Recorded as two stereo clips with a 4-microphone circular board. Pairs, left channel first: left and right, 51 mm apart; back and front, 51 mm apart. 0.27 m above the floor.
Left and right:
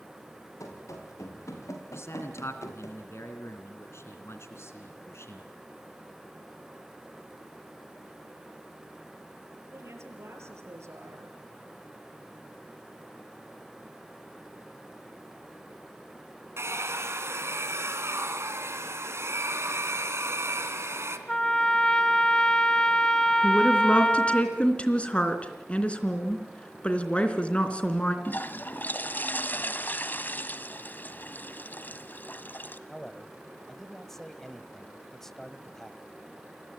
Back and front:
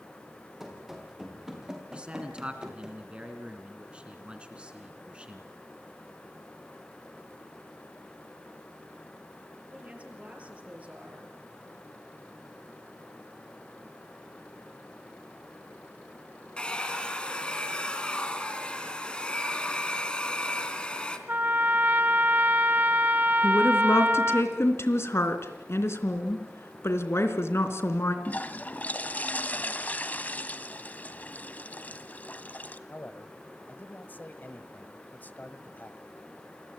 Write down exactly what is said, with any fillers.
We sat and talked with him in the very room in which he had once received Virginia. What handsome glasses those are. He would have loved to take them to his heart and his home, but his wife was not so minded. However, I did not say anything but started to pack.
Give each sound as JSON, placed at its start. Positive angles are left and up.
{"t": 0.6, "sound": "running footsteps", "azimuth_deg": 85, "distance_m": 7.0}
{"t": 1.9, "sound": "a man speaking", "azimuth_deg": 65, "distance_m": 2.5}
{"t": 9.7, "sound": "a woman speaking", "azimuth_deg": -65, "distance_m": 7.0}
{"t": 16.6, "sound": "a hair dryer", "azimuth_deg": -110, "distance_m": 3.0}
{"t": 21.3, "sound": "a trumpet", "azimuth_deg": 25, "distance_m": 1.7}
{"t": 23.4, "sound": "a woman speaking", "azimuth_deg": 155, "distance_m": 3.0}
{"t": 28.2, "sound": "a toilet flushing", "azimuth_deg": 130, "distance_m": 1.2}
{"t": 32.9, "sound": "a man speaking", "azimuth_deg": 165, "distance_m": 1.5}